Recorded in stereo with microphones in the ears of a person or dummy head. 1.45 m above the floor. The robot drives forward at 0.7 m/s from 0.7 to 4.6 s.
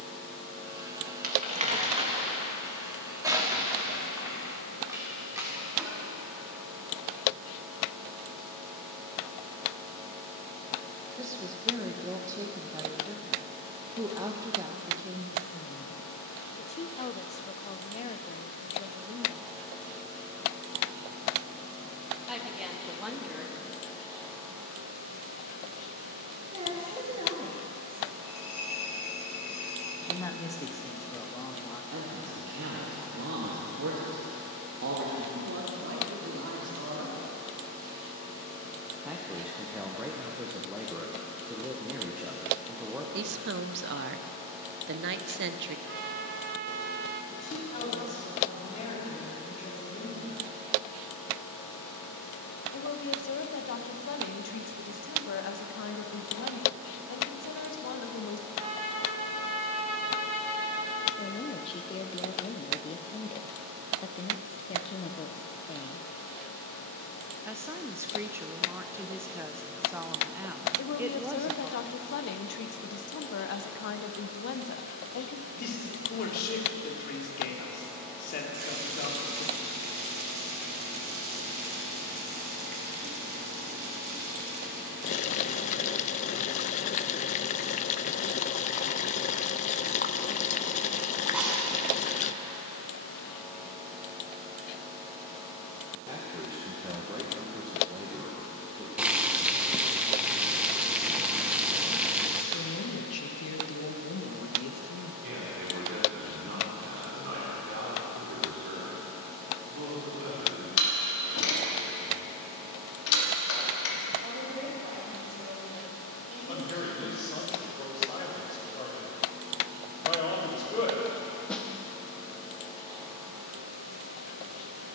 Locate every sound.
1.2 s crumpling: 45° right (ahead or behind), 1.3 m; by 5.5 s 15° right (ahead or behind), 3.5 m
5.8 s tapping: 15° right (ahead or behind), 6.5 m
11.2 s a woman speaking: 15° right (ahead or behind), 1.4 m
16.6 s a woman speaking: 30° left (ahead or behind), 0.7 m
22.3 s a woman speaking: centre (ahead or behind), 1.9 m
26.5 s a woman speaking: 25° right (ahead or behind), 2.5 m
28.2 s a bell: 35° left (ahead or behind), 5.5 m
30.0 s a man speaking: 15° left (ahead or behind), 1.3 m
31.9 s a man speaking: 70° right (ahead or behind), 1.9 m
35.3 s a man speaking: 65° right (ahead or behind), 2.5 m
39.0 s a man speaking: 10° right (ahead or behind), 1.4 m
43.1 s a woman speaking: 55° right (ahead or behind), 0.8 m
45.9 s a trumpet: 45° right (ahead or behind), 0.5 m
47.3 s a woman speaking: 35° left (ahead or behind), 3.5 m
52.7 s a woman speaking: 65° left (ahead or behind), 1.4 m
58.6 s a trumpet: 30° right (ahead or behind), 2.5 m
61.2 s a woman speaking: 35° left (ahead or behind), 0.6 m
67.5 s a woman speaking: 15° right (ahead or behind), 0.7 m
70.8 s a woman speaking: 60° left (ahead or behind), 0.8 m
75.6 s a man speaking: 55° left (ahead or behind), 3 m
78.5 s boiling: 55° right (ahead or behind), 2.5 m
85.0 s boiling: 45° left (ahead or behind), 0.5 m
91.3 s breaking glass: 10° right (ahead or behind), 7.5 m
96.1 s a man speaking: 25° right (ahead or behind), 1.6 m
99.0 s boiling: 5° right (ahead or behind), 0.9 m
102.5 s a woman speaking: 80° left, 2.0 m
105.2 s a man speaking: 70° right (ahead or behind), 4 m
110.8 s a door slam: 75° left (ahead or behind), 2.5 m
114.2 s a woman speaking: 45° right (ahead or behind), 5.5 m
116.5 s a man speaking: 35° left (ahead or behind), 5.5 m
121.5 s a snare drum: centre (ahead or behind), 1.0 m